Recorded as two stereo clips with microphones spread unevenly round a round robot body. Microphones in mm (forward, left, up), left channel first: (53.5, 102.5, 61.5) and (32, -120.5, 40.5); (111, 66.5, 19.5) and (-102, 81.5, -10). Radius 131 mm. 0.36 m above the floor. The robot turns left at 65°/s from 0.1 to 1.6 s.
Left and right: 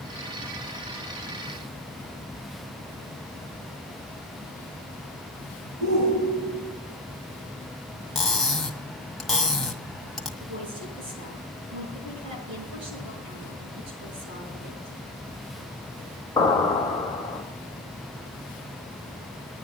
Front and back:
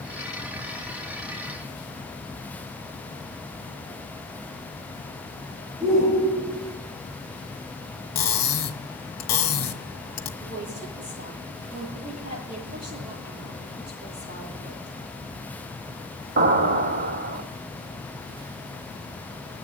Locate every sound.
5.8 s a shout: 95° right, 3.5 m
8.2 s cutlery clinking: 5° right, 1.7 m
10.4 s a woman speaking: 115° right, 9 m
16.4 s an explosion: 160° left, 1.6 m